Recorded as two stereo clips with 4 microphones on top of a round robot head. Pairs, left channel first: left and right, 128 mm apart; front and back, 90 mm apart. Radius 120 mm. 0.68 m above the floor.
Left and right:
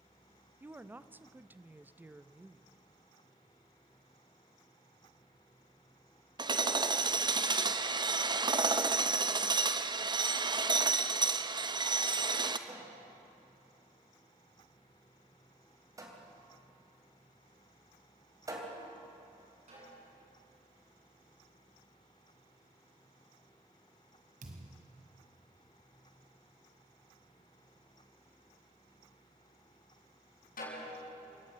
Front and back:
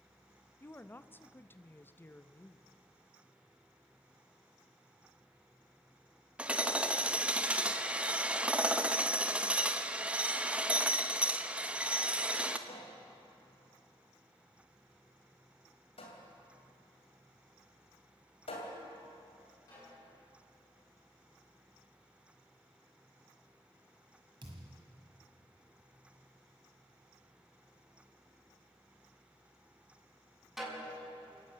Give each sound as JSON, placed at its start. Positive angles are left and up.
{"t": 0.6, "sound": "a woman speaking", "azimuth_deg": -30, "distance_m": 0.7}
{"t": 6.4, "sound": "hammering", "azimuth_deg": -110, "distance_m": 1.0}
{"t": 12.7, "sound": "a cupboard door", "azimuth_deg": -25, "distance_m": 3.0}
{"t": 19.7, "sound": "a snare drum", "azimuth_deg": -60, "distance_m": 9.0}
{"t": 24.4, "sound": "a thud", "azimuth_deg": -130, "distance_m": 1.5}
{"t": 30.6, "sound": "a snare drum", "azimuth_deg": 95, "distance_m": 5.5}